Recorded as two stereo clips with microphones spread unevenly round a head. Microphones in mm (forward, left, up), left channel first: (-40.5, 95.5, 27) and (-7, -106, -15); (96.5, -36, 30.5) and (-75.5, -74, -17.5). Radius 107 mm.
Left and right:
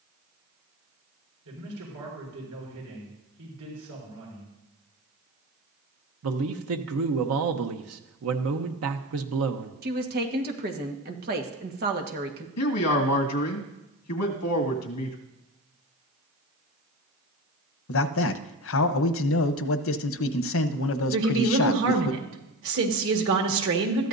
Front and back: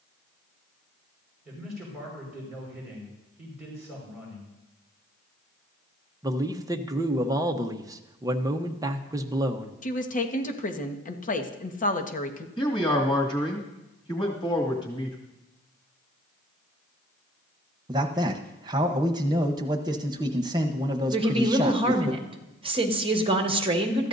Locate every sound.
1.4 s a man speaking: 85° right, 5 m
6.2 s a man speaking: 95° right, 1.0 m
9.8 s a woman speaking: 30° right, 1.6 m
12.6 s a man speaking: 80° left, 2.5 m
17.9 s a man speaking: 120° left, 0.9 m
21.1 s a woman speaking: 105° right, 2 m